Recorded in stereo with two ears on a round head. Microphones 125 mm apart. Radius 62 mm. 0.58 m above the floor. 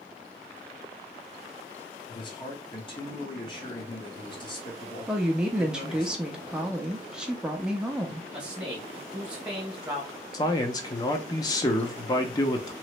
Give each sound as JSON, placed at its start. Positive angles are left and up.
{"t": 2.1, "sound": "a man speaking", "side_deg": 35, "distance_m": 1.3}
{"t": 5.1, "sound": "a woman speaking", "side_deg": -5, "distance_m": 0.6}
{"t": 8.3, "sound": "a man speaking", "side_deg": -10, "distance_m": 1.4}
{"t": 10.3, "sound": "a man speaking", "side_deg": 30, "distance_m": 0.6}